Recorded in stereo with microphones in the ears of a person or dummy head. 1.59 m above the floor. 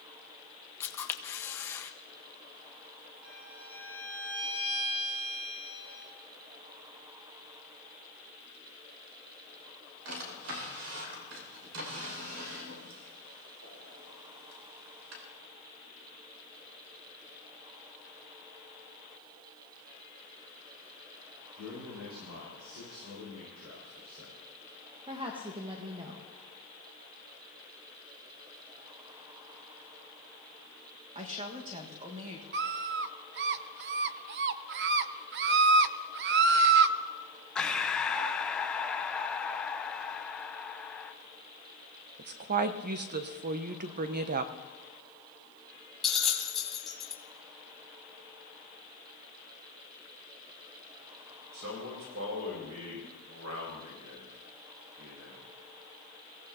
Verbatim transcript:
During the next mile, six other mink traps were set. Perhaps you can let me know. I shall attend only. It's quite useless for you to bring it up. Someone's following me around again, you know.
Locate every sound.
0.8 s a camera shutter: 15° left (ahead or behind), 1.0 m
3.2 s a violin: 75° right (ahead or behind), 6 m
10.1 s a drawer: 75° right (ahead or behind), 3 m
21.6 s a man speaking: 70° right (ahead or behind), 5.5 m
25.1 s a woman speaking: 25° right (ahead or behind), 1.3 m
31.1 s a woman speaking: 35° right (ahead or behind), 1.6 m
32.5 s a scream: 55° right (ahead or behind), 0.8 m
37.5 s breathing: 5° left (ahead or behind), 0.8 m
42.2 s a woman speaking: 45° right (ahead or behind), 0.7 m
46.0 s a bell: 5° left (ahead or behind), 3 m
51.5 s a man speaking: 70° right (ahead or behind), 6.5 m